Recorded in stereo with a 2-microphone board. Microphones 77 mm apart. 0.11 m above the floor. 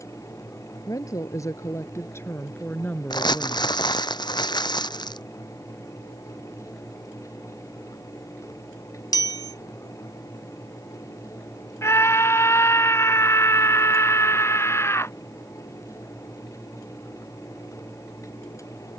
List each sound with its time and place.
0.9 s a woman speaking: 50° left (ahead or behind); by 3.9 s centre (ahead or behind)
3.1 s crumpling: 70° left (ahead or behind)
9.1 s a chime: 55° left (ahead or behind)
11.8 s a scream: 35° left (ahead or behind)